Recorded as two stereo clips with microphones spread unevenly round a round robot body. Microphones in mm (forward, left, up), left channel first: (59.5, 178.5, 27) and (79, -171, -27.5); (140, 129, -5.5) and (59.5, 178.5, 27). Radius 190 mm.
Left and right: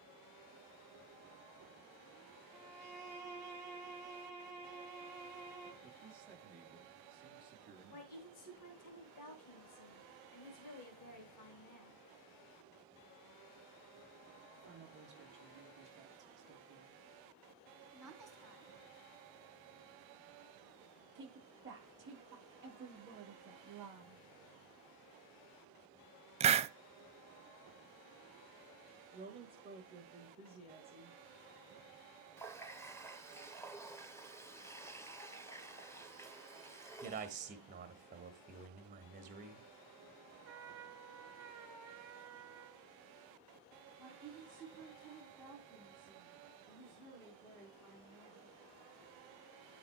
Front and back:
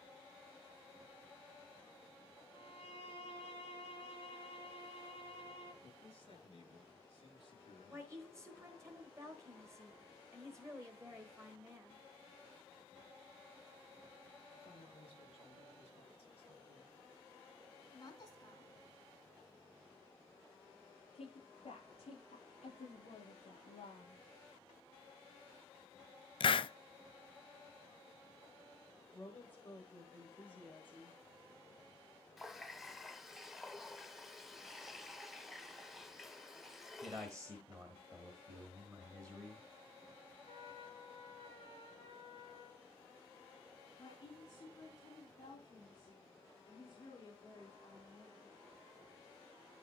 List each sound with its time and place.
2.5 s a violin: 40° right, 7 m
5.8 s a man speaking: 25° right, 6 m
7.9 s a woman speaking: 75° left, 1.6 m
14.5 s a man speaking: 30° right, 5 m
17.9 s a woman speaking: straight ahead, 3.5 m
21.1 s a woman speaking: 30° right, 7.5 m
26.4 s a hiss: 15° right, 0.5 m
29.1 s a woman speaking: 35° right, 1.6 m
32.4 s a running tap: straight ahead, 0.6 m
37.0 s a man speaking: 135° right, 1.2 m
40.5 s a trumpet: 35° right, 6.5 m
44.0 s a woman speaking: straight ahead, 4 m